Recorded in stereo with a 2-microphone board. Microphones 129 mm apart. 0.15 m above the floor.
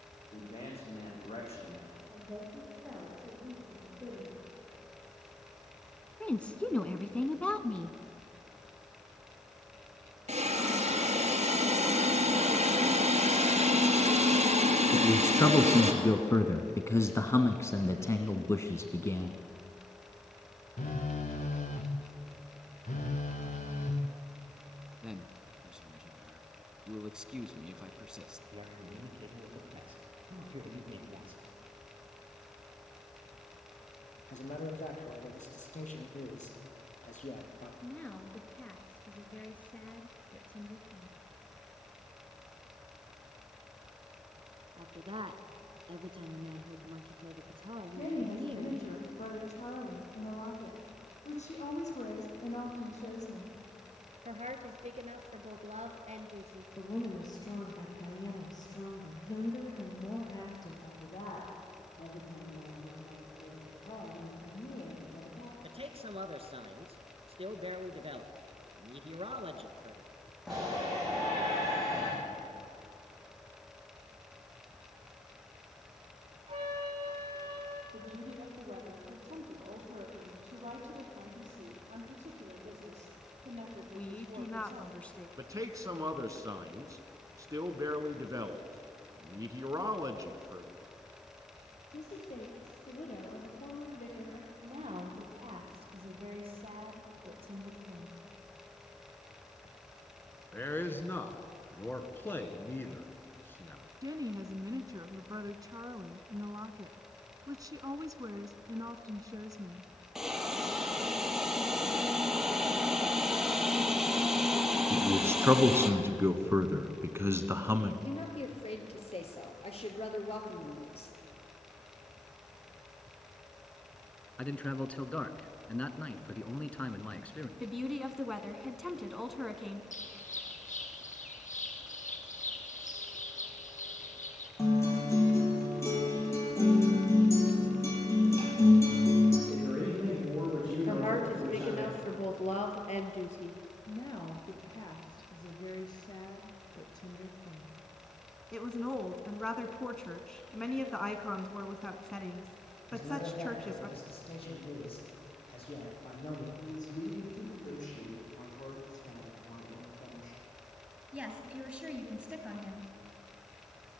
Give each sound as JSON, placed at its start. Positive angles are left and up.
{"t": 0.3, "sound": "a man speaking", "side_deg": 50, "distance_m": 8.0}
{"t": 2.1, "sound": "a woman speaking", "side_deg": -5, "distance_m": 9.5}
{"t": 6.2, "sound": "a woman speaking", "side_deg": 10, "distance_m": 1.2}
{"t": 10.3, "sound": "a hiss", "side_deg": -60, "distance_m": 3.0}
{"t": 14.9, "sound": "a man speaking", "side_deg": 20, "distance_m": 1.2}
{"t": 20.8, "sound": "a phone buzzing", "side_deg": 80, "distance_m": 3.0}
{"t": 25.0, "sound": "a man speaking", "side_deg": -5, "distance_m": 1.1}
{"t": 28.5, "sound": "a man speaking", "side_deg": -45, "distance_m": 4.0}
{"t": 34.3, "sound": "a man speaking", "side_deg": 70, "distance_m": 4.0}
{"t": 37.8, "sound": "a woman speaking", "side_deg": 10, "distance_m": 2.5}
{"t": 44.8, "sound": "a woman speaking", "side_deg": -45, "distance_m": 1.5}
{"t": 48.0, "sound": "a woman speaking", "side_deg": 65, "distance_m": 6.0}
{"t": 54.2, "sound": "a woman speaking", "side_deg": -60, "distance_m": 2.5}
{"t": 56.8, "sound": "a woman speaking", "side_deg": 30, "distance_m": 4.0}
{"t": 60.8, "sound": "a woman speaking", "side_deg": 80, "distance_m": 7.5}
{"t": 65.6, "sound": "a man speaking", "side_deg": -50, "distance_m": 1.9}
{"t": 70.5, "sound": "a shout", "side_deg": 0, "distance_m": 8.5}
{"t": 76.5, "sound": "a flute", "side_deg": -55, "distance_m": 10.0}
{"t": 77.9, "sound": "a woman speaking", "side_deg": -60, "distance_m": 6.0}
{"t": 83.9, "sound": "a woman speaking", "side_deg": 10, "distance_m": 1.5}
{"t": 85.4, "sound": "a man speaking", "side_deg": -25, "distance_m": 1.8}
{"t": 91.9, "sound": "a woman speaking", "side_deg": 70, "distance_m": 4.5}
{"t": 94.6, "sound": "a woman speaking", "side_deg": -50, "distance_m": 6.0}
{"t": 100.5, "sound": "a man speaking", "side_deg": 15, "distance_m": 2.0}
{"t": 104.0, "sound": "a woman speaking", "side_deg": -30, "distance_m": 1.2}
{"t": 110.2, "sound": "a hiss", "side_deg": -5, "distance_m": 2.0}
{"t": 114.9, "sound": "a man speaking", "side_deg": -20, "distance_m": 1.6}
{"t": 118.0, "sound": "a woman speaking", "side_deg": 55, "distance_m": 3.5}
{"t": 124.4, "sound": "a man speaking", "side_deg": 10, "distance_m": 1.5}
{"t": 127.6, "sound": "a woman speaking", "side_deg": 0, "distance_m": 1.7}
{"t": 129.9, "sound": "a bird", "side_deg": 75, "distance_m": 2.5}
{"t": 134.6, "sound": "a guitar", "side_deg": 20, "distance_m": 5.5}
{"t": 139.5, "sound": "a man speaking", "side_deg": -10, "distance_m": 8.0}
{"t": 140.9, "sound": "a woman speaking", "side_deg": 65, "distance_m": 3.5}
{"t": 143.9, "sound": "a woman speaking", "side_deg": 35, "distance_m": 3.0}
{"t": 148.5, "sound": "a woman speaking", "side_deg": 5, "distance_m": 1.7}
{"t": 152.9, "sound": "a man speaking", "side_deg": 45, "distance_m": 8.0}
{"t": 156.6, "sound": "a woman speaking", "side_deg": 80, "distance_m": 7.5}
{"t": 161.1, "sound": "a woman speaking", "side_deg": -5, "distance_m": 2.5}